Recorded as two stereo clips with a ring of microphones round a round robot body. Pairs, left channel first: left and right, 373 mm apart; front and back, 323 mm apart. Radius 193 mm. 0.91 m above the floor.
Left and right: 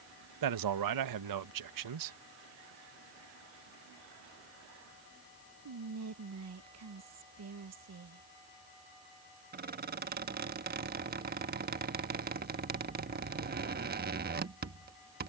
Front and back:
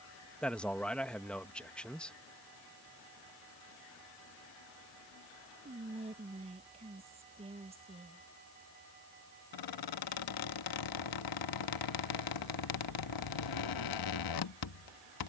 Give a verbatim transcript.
That is all right. I have no objections. Midnight conspiracy.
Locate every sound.
0.4 s a man speaking: 85° right
5.7 s whispering: 115° right
9.5 s a squeak: 25° right